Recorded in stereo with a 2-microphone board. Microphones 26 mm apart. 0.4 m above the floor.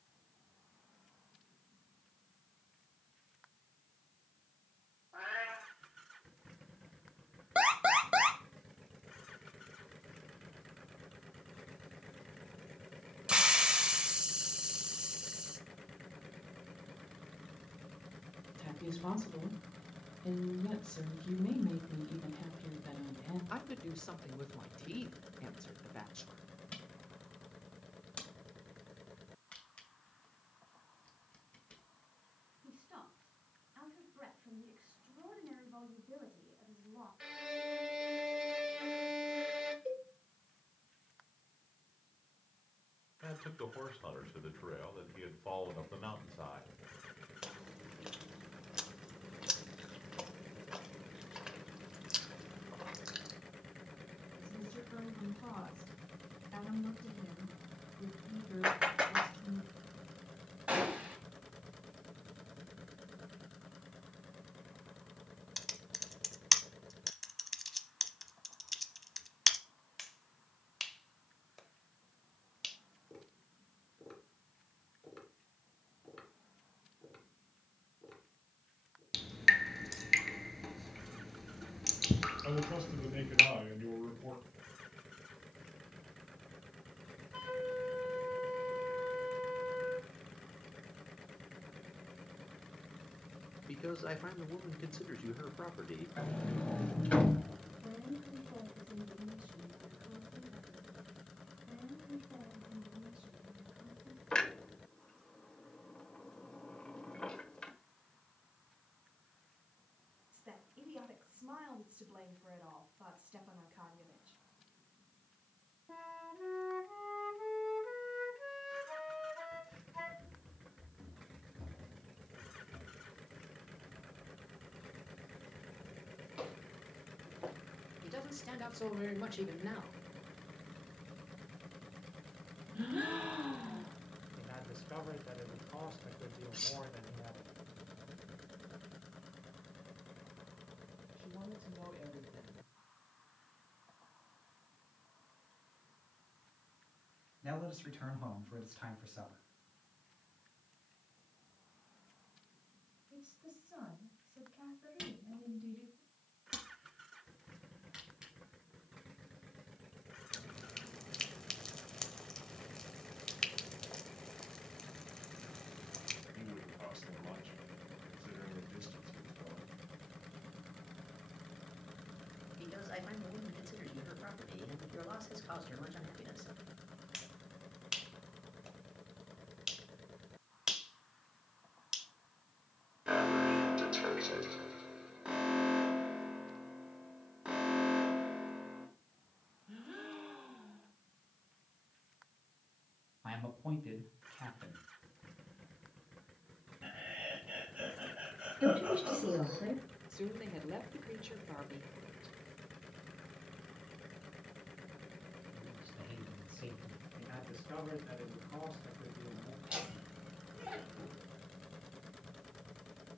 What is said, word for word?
Happy as possible. And yet, sir, you may make me even happier than I am. I could do something with my teeth, answered the bachelor. He stopped, out of breath from the extraordinary volubility of his long... That took the horse hunter to the trail that he had followed up the mountainside. As Mister Irwin paused, Adam looked at him with eager, asking... I will trust to the naked eye and your report. Because I find the woman considers you her property. Plan controls indignation by a constant effort. Plan controls indignation by a constant effort. It's that idiotic smile that's to blame for it all, thought Stepan Arkadyevich. He doesn't stand out so very much even now. He had discovered that it would cost a good deal more than he had expected. She wanted to know everything. Now let us return home, for it is time for supper. It's the sun, said Catherine, and indeed it... He wouldn't cost them much, considering the distance he was going. Because I find the woman considers you her property, and your loss has caused her much unhappiness. I am appointed captain. Don't you wish to see Arthur? Soon they had left the creature far behind. They reached the haven in safety. They had discovered that it would cost a good deal more.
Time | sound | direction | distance
5.1 | a cat meowing | 70° right (ahead or behind) | 3.5 m
7.5 | an alarm | 55° right (ahead or behind) | 1.2 m
13.3 | a hiss | 40° right (ahead or behind) | 0.7 m
18.6 | a woman speaking | 25° left (ahead or behind) | 1.6 m
23.5 | a woman speaking | 30° left (ahead or behind) | 0.8 m
26.7 | a camera shutter | 50° left (ahead or behind) | 2 m
32.6 | a woman speaking | 55° right (ahead or behind) | 3 m
37.2 | a violin | 25° right (ahead or behind) | 1.1 m
39.9 | a cowbell | 50° right (ahead or behind) | 4.5 m
43.2 | a man speaking | 25° left (ahead or behind) | 1.5 m
47.4 | chewing | 30° right (ahead or behind) | 0.8 m
54.4 | a woman speaking | 45° left (ahead or behind) | 2.5 m
58.6 | a clap | 40° right (ahead or behind) | 4.5 m
60.7 | a gunshot | 65° right (ahead or behind) | 2.5 m
65.6 | typing on a keyboard | 5° left (ahead or behind) | 0.6 m
70.0 | a finger snap | centre (ahead or behind) | 0.9 m
73.1 | tapping | 20° left (ahead or behind) | 2.5 m
79.1 | dripping | centre (ahead or behind) | 1.0 m
82.4 | a man speaking | 45° right (ahead or behind) | 5 m
87.3 | a flute | 55° right (ahead or behind) | 2.5 m
93.7 | a man speaking | 35° left (ahead or behind) | 0.9 m
96.2 | a sliding door | 65° left (ahead or behind) | 2.5 m
97.8 | a woman speaking | 60° right (ahead or behind) | 3 m
101.7 | a woman speaking | 45° right (ahead or behind) | 5 m
104.3 | a clunk | 35° left (ahead or behind) | 1.1 m
110.3 | a woman speaking | 55° right (ahead or behind) | 3.5 m
115.9 | a flute | 10° right (ahead or behind) | 1.0 m
120.2 | running footsteps | 40° right (ahead or behind) | 0.5 m
126.4 | footsteps | 35° right (ahead or behind) | 4 m
128.0 | a man speaking | centre (ahead or behind) | 1.5 m
132.7 | a gasp | 70° right (ahead or behind) | 3 m
134.4 | a man speaking | 40° left (ahead or behind) | 1.2 m
136.5 | cutlery clinking | 40° left (ahead or behind) | 0.7 m
141.2 | a woman speaking | 65° right (ahead or behind) | 3.5 m
147.4 | a man speaking | 40° right (ahead or behind) | 5 m
153.1 | a woman speaking | 50° right (ahead or behind) | 5 m
155.0 | a camera shutter | 25° right (ahead or behind) | 3.5 m
160.3 | dripping | 25° left (ahead or behind) | 1.0 m
166.3 | a man speaking | 40° right (ahead or behind) | 2.5 m
172.6 | a man speaking | centre (ahead or behind) | 2.0 m
177.1 | a finger snap | 25° right (ahead or behind) | 1.4 m
183.1 | an alarm | 45° right (ahead or behind) | 2.5 m
189.7 | a gasp | 30° right (ahead or behind) | 1.9 m
193.2 | a man speaking | 20° right (ahead or behind) | 2.5 m
196.8 | laughter | 65° right (ahead or behind) | 1.9 m
198.6 | a woman speaking | 55° right (ahead or behind) | 4.5 m
200.1 | a woman speaking | 35° right (ahead or behind) | 0.9 m
205.5 | a man speaking | 75° right (ahead or behind) | 4.5 m
207.2 | a man speaking | 30° right (ahead or behind) | 5 m
209.6 | laughter | 50° right (ahead or behind) | 2.5 m